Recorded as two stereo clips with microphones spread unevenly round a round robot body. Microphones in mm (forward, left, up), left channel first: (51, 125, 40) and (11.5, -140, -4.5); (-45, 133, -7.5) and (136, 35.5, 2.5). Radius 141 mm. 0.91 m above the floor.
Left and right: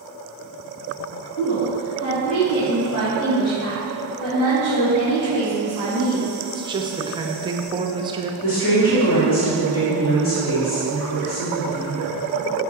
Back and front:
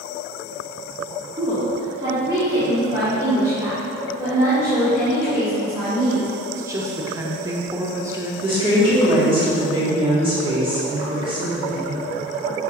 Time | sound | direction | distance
1.4 | a woman speaking | 40° left | 1.6 m
6.4 | a woman speaking | 95° right | 0.7 m
8.4 | a woman speaking | 40° left | 2 m